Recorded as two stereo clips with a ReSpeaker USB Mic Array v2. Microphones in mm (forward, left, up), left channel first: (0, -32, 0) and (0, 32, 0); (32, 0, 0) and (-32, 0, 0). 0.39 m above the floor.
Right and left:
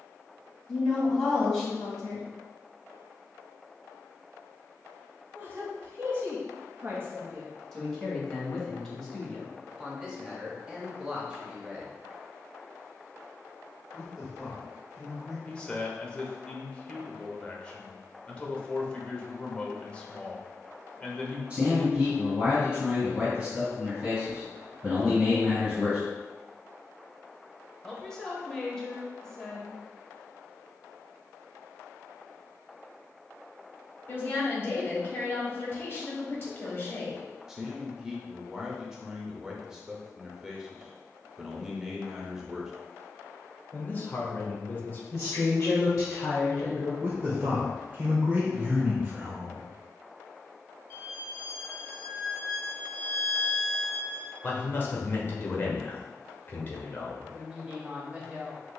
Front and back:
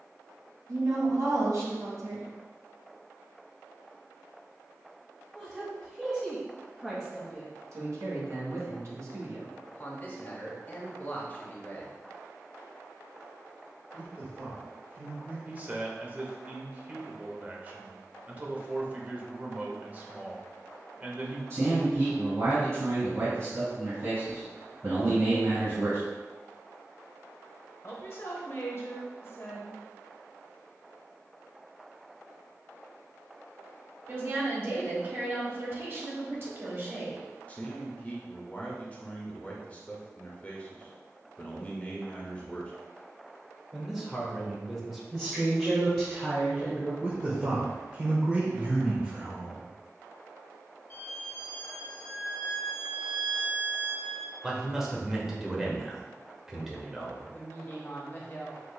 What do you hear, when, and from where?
0.7 s a woman speaking: 170° right, 1.9 m
5.3 s a woman speaking: 90° left, 1.2 m
7.7 s a man speaking: 170° right, 1.7 m
9.7 s a man speaking: 25° left, 1.0 m
13.9 s a man speaking: 170° left, 1.5 m
15.5 s a man speaking: 150° right, 0.9 m
21.5 s a man speaking: 155° left, 1.9 m
27.8 s a woman speaking: 15° right, 1.2 m
34.1 s a woman speaking: 140° right, 1.6 m
37.5 s a man speaking: 25° left, 0.8 m
43.7 s a man speaking: 105° right, 1.1 m
45.1 s a woman speaking: 115° right, 1.4 m
47.0 s a man speaking: 125° left, 0.9 m
50.9 s a violin: 45° right, 0.8 m
54.4 s a man speaking: 105° right, 1.0 m
57.3 s a woman speaking: 35° left, 1.3 m